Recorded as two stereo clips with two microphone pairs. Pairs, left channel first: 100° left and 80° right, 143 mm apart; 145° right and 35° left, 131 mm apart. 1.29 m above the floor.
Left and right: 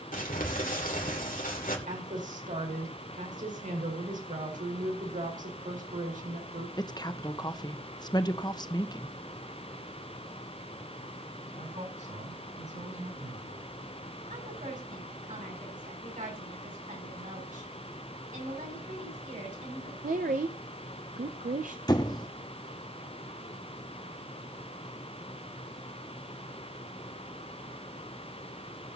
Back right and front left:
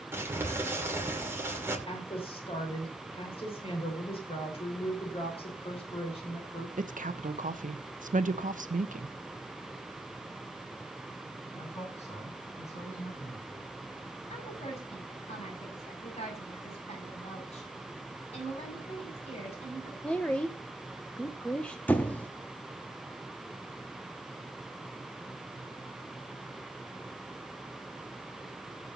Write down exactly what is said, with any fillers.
Athos started, passed his hand over his brow to remove the drops of perspiration that were... It's capital coffee. Smedyakov's making. I hope so. That's what I was making. I'm the first thing on our fix that regards Missus Fender Welch. And will lend a courteous ear to any... Larry? Good gracious.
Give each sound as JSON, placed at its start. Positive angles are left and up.
{"t": 0.1, "sound": "crumpling", "azimuth_deg": 105, "distance_m": 2.5}
{"t": 1.9, "sound": "a woman speaking", "azimuth_deg": -100, "distance_m": 5.0}
{"t": 6.8, "sound": "a woman speaking", "azimuth_deg": 40, "distance_m": 0.9}
{"t": 11.5, "sound": "a man speaking", "azimuth_deg": -110, "distance_m": 9.5}
{"t": 14.3, "sound": "a woman speaking", "azimuth_deg": -105, "distance_m": 7.5}
{"t": 20.0, "sound": "a woman speaking", "azimuth_deg": -60, "distance_m": 0.7}
{"t": 21.9, "sound": "a squeak", "azimuth_deg": 145, "distance_m": 0.8}